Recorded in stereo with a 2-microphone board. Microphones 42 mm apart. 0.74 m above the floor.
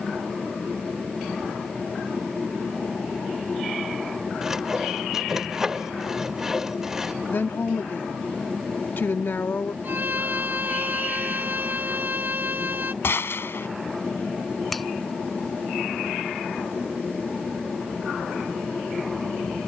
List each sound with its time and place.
4.4 s sawing: 10° right (ahead or behind)
7.3 s a woman speaking: 55° left (ahead or behind)
9.8 s a violin: 50° right (ahead or behind)
13.0 s a gunshot: 70° left (ahead or behind)
14.7 s a finger snap: centre (ahead or behind)